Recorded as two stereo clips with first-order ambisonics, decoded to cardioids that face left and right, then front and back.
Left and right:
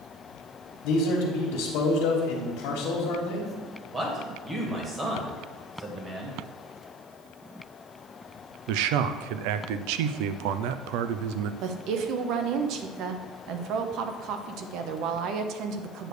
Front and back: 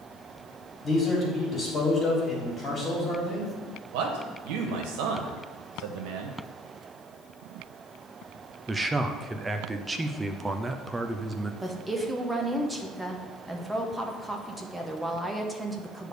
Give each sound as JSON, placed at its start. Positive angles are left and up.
{"t": 0.8, "sound": "a man speaking", "azimuth_deg": 70, "distance_m": 1.7}
{"t": 3.9, "sound": "a man speaking", "azimuth_deg": -165, "distance_m": 1.6}
{"t": 8.7, "sound": "a man speaking", "azimuth_deg": -100, "distance_m": 0.5}
{"t": 11.6, "sound": "a woman speaking", "azimuth_deg": -100, "distance_m": 0.7}